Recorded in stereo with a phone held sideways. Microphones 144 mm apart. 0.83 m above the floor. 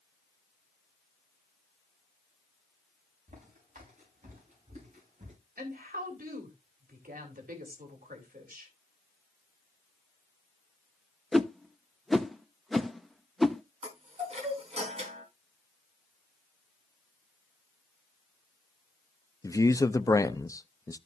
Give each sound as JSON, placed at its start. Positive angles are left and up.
{"t": 3.3, "sound": "footsteps", "side_deg": -65, "distance_m": 6.5}
{"t": 5.6, "sound": "a woman speaking", "side_deg": -80, "distance_m": 3.0}
{"t": 11.3, "sound": "a whoosh", "side_deg": 0, "distance_m": 0.8}
{"t": 13.8, "sound": "a chime", "side_deg": -45, "distance_m": 4.0}
{"t": 19.4, "sound": "a man speaking", "side_deg": 25, "distance_m": 0.6}